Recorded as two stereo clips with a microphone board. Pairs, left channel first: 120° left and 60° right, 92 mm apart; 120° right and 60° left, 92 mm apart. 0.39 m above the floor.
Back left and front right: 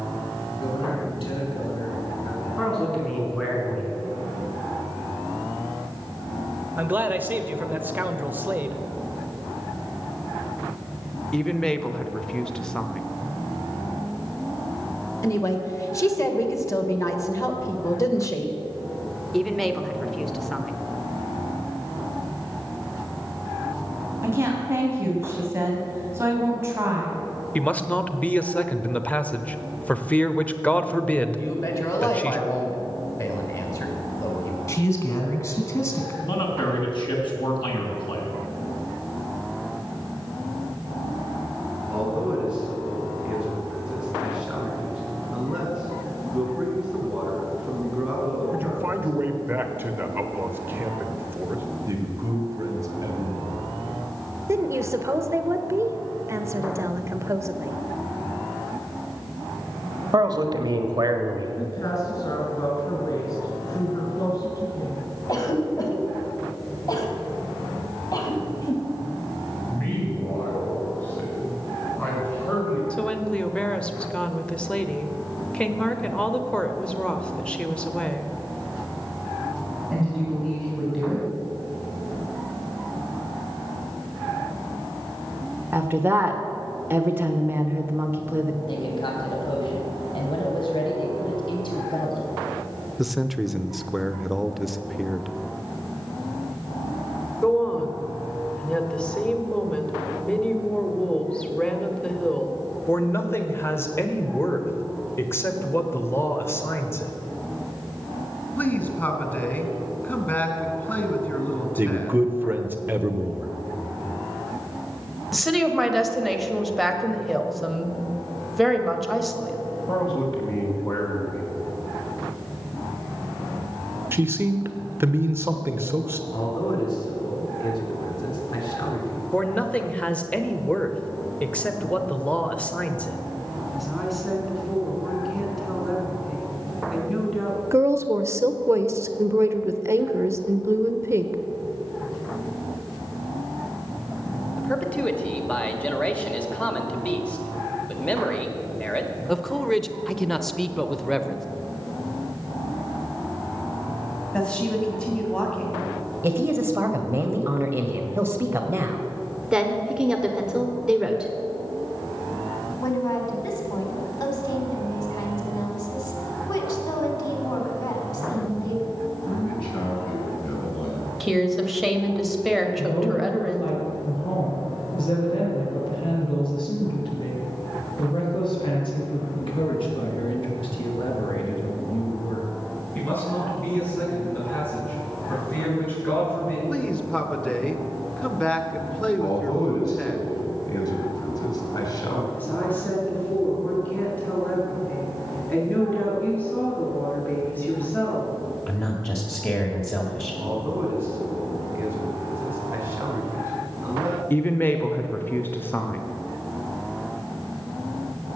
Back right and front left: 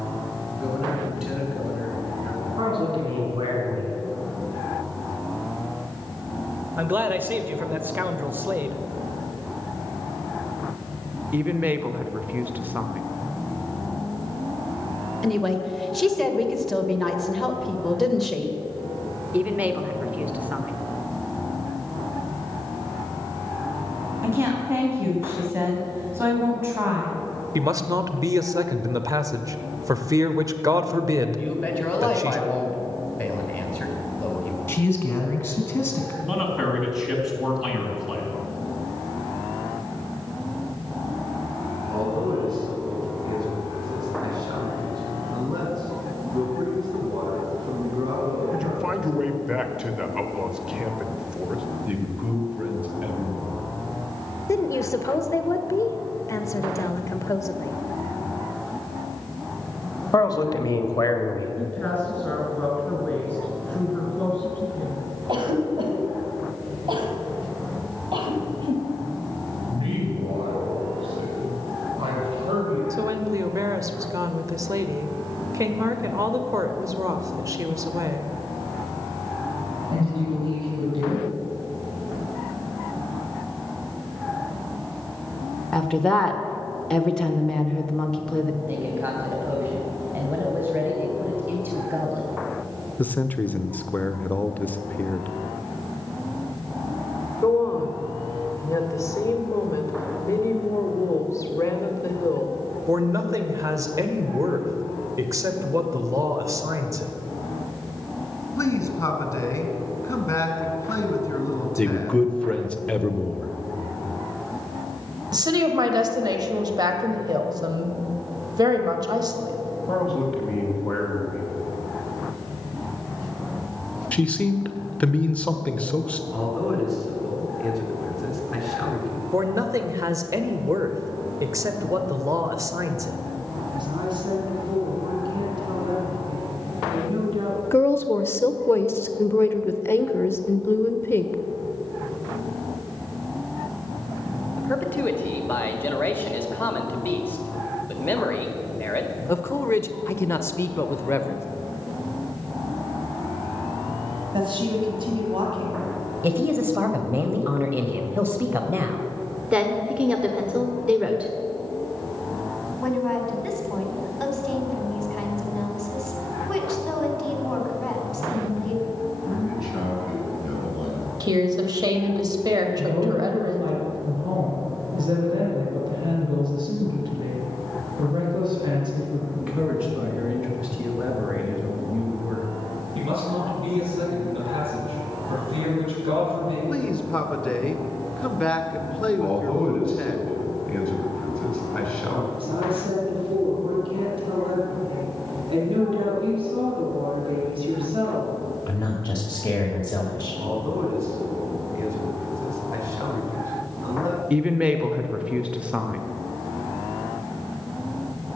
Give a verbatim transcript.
Governor, lieutenant governor. Arm's looking a little wary. I'm glad I saved you from that scoundrel Slade. Even Mabel had refused to sign. Anyway, she said we could still be knights and help people, didn't she? Even Mabel had refused to sign. I can't thank you, she said, so I won't try. We must not be a second in the passage, for fear which God forbid. You bet your life I won't, Balin answered, though you... She is gathering statistics. Unapparent ships were ironclad. Although it is still gives a nice sound, unless you'll freeze the water from the grotto. Would you find your way back to the outlaws' camp in the forest? The good friends ever. Didn't you suppose they would be? Answered Adela composedly. Charles looked at me inquiringly. He passed his arm about her waist, drew her closer to him. Meanwhile, I heard. So when Leobaris was gone with this lady, King Mark and all the court was wroth that she was away. And did you believe he would do it? After that, every time the man heard the monkey play the... They concocted a potion, and when it was ready, they put it into a goblet. The sentries in the square had all disappeared. Go on. And at the same moment, many more wolves ran up the hill. For nothing has any worth, except what the law assigns it. Please, Papa Day, come back and play with your little They were good friends evermore. The city of my destination was back in the hills and very much isolated. Charles looked at me inquiringly. She seemed to mean something so small. Although it is civil, answered the princess, I shall repeat. For nothing has any worth except what the law assigns it. As I said before, one can't tell everything. There's no doubt. Girls wore silk waists embroidered with anchors in blue and pink. Perpetuity by generation is common to beasts. With memory, merit. Of Coleridge, I cannot speak but with reverence. Does Sheila continue walking? If he has a spark of manly honor in him, he'll speak up now. Then, picking up the pencil, they wrote. When arrived at this point, abstain from these kinds of analysis, which, though indeed more correct, seem real. Tears of shame and despair choked her utterance. From home is evidently what the handbills assumed to be. The reckless fancy was encouraged by her interest. He elaborated on the new word. We must not be a second in the passage, for fear which God forbid. Please, Papa Day, come back and play with Although your little Ted. Answered the princess, I shall. As I said before, one can't tell everything. And no doubt you saw the water babies yourself. I'm not just scared and selfish. Although it is civil, answered the princess, I shall repeat. Even Mabel had refused to sign.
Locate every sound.
0.6 s a man speaking: 140° left, 5.5 m
2.6 s a man speaking: 35° left, 5.5 m
6.8 s a man speaking: straight ahead, 1.2 m
11.3 s a woman speaking: 50° left, 0.8 m
15.2 s a woman speaking: 150° left, 1.8 m
19.3 s a woman speaking: 35° left, 1.1 m
24.2 s a woman speaking: straight ahead, 2.5 m
27.6 s a man speaking: 55° left, 0.9 m
31.4 s a man speaking: 165° left, 3 m
34.7 s a man speaking: 175° left, 3 m
36.2 s a man speaking: 145° left, 3.5 m
41.9 s a man speaking: 20° left, 5 m
48.5 s a man speaking: 15° right, 1.4 m
51.9 s a man speaking: 10° right, 2.5 m
54.5 s a woman speaking: 95° right, 1.0 m
60.1 s a man speaking: 85° right, 1.4 m
61.6 s a woman speaking: 165° left, 4.5 m
65.3 s a cough: 80° left, 3 m
69.7 s a man speaking: 50° left, 6 m
72.9 s a woman speaking: 50° left, 1.2 m
79.9 s a woman speaking: 25° left, 3 m
85.7 s a woman speaking: 50° right, 1.3 m
88.7 s a man speaking: 125° left, 3 m
93.0 s a man speaking: 145° right, 0.8 m
97.4 s a woman speaking: 165° right, 1.8 m
102.9 s a man speaking: 75° left, 1.5 m
108.6 s a man speaking: 175° right, 2.5 m
111.8 s a man speaking: 65° right, 1.0 m
115.3 s a woman speaking: 30° left, 1.7 m
119.9 s a man speaking: 150° left, 2.5 m
124.1 s a man speaking: 65° right, 1.1 m
126.3 s a man speaking: 150° left, 4.5 m
129.3 s a man speaking: 55° left, 1.2 m
133.7 s a woman speaking: 30° left, 4 m
137.7 s a woman speaking: 85° right, 0.9 m
144.6 s a man speaking: 175° right, 1.8 m
149.3 s a man speaking: 155° right, 0.9 m
154.3 s a woman speaking: 40° left, 3 m
156.2 s a woman speaking: straight ahead, 1.9 m
159.5 s a woman speaking: 5° left, 1.3 m
162.8 s a woman speaking: 155° left, 3.5 m
169.2 s a man speaking: 140° left, 3 m
171.2 s a woman speaking: 30° left, 2 m
172.8 s a woman speaking: 95° left, 6 m
179.3 s a man speaking: 135° left, 4.5 m
182.9 s a man speaking: 45° left, 5.5 m
186.7 s a man speaking: straight behind, 1.0 m
189.2 s a man speaking: 155° left, 4.5 m
192.3 s a woman speaking: 50° left, 6 m
198.7 s a man speaking: 175° left, 1.9 m
200.4 s a man speaking: 5° left, 4 m
204.3 s a woman speaking: 115° left, 0.9 m